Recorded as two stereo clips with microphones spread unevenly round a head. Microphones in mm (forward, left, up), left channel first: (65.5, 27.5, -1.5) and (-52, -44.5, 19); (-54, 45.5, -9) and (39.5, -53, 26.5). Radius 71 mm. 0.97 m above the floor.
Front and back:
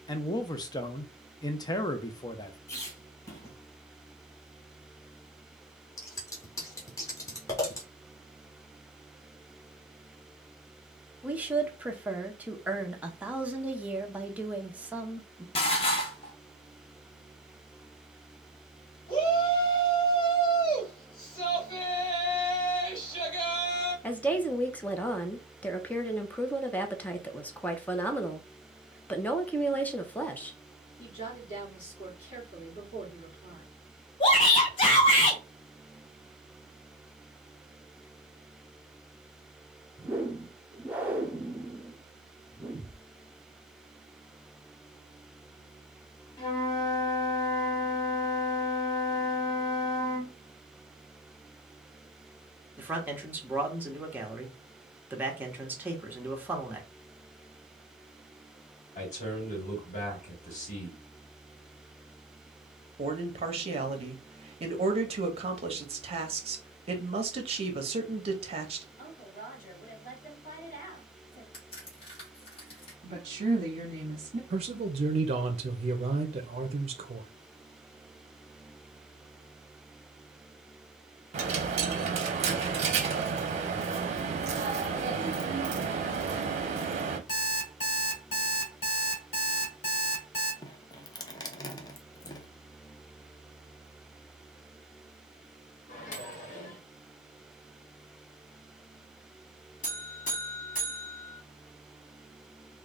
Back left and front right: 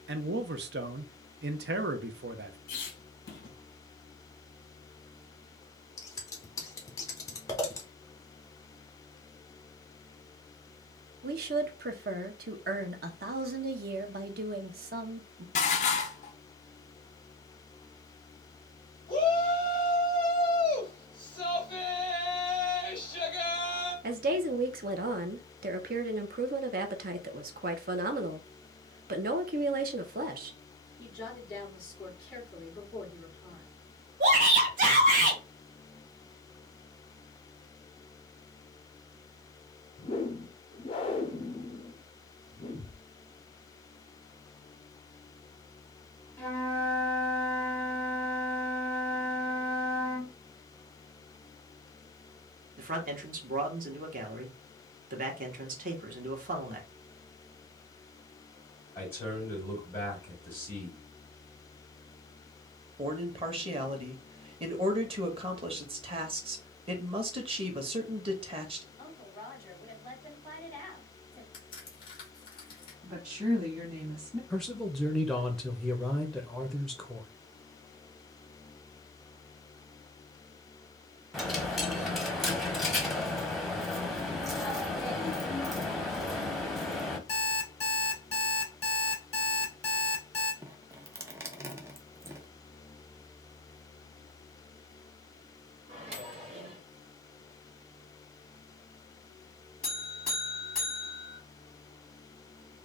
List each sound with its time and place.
0.1 s a man speaking: 30° right, 0.6 m
2.7 s a squeak: 105° left, 1.5 m
6.0 s scissors: 85° left, 0.9 m
11.2 s a woman speaking: 65° right, 0.7 m
15.6 s dishes clattering: 85° left, 0.6 m
19.1 s a shout: 80° left, 2 m
24.0 s a woman speaking: 40° right, 0.7 m
31.0 s a woman speaking: 65° left, 2.0 m
34.2 s a shout: 10° right, 0.6 m
40.0 s a whoosh: 170° left, 0.5 m
46.4 s a flute: 30° left, 0.8 m
52.8 s a man speaking: 70° right, 1.1 m
59.0 s a man speaking: 65° left, 2.5 m
63.0 s a man speaking: 100° right, 1.0 m
69.0 s a woman speaking: 60° left, 2.5 m
71.5 s a crack: 80° left, 1.6 m
73.0 s a woman speaking: 110° right, 1.1 m
74.5 s a man speaking: 165° right, 0.5 m
81.3 s a dropped coin: 125° right, 0.7 m
87.3 s an alarm clock: 80° left, 2 m
90.6 s dripping: 35° left, 0.5 m
95.9 s a microwave: 5° left, 1.2 m
99.8 s a buzzer: 55° left, 2 m